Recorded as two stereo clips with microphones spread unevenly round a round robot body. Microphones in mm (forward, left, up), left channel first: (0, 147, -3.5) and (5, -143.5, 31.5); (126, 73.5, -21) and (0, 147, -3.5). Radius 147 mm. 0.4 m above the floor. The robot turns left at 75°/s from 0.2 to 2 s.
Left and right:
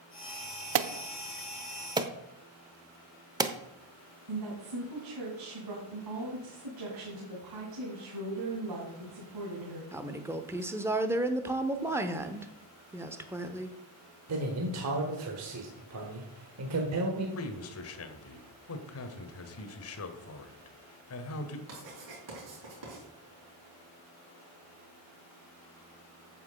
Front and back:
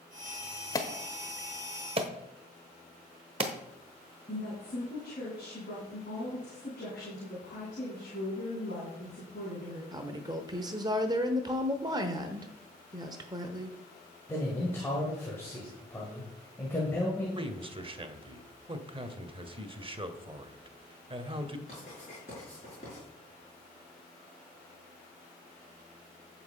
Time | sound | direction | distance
0.8 | an alarm | 75° right | 0.7 m
4.3 | a woman speaking | 75° right | 3 m
9.9 | a woman speaking | 175° right | 0.8 m
14.3 | a man speaking | 105° right | 1.5 m
17.4 | a man speaking | 100° left | 1.5 m
21.7 | writing | 95° right | 5 m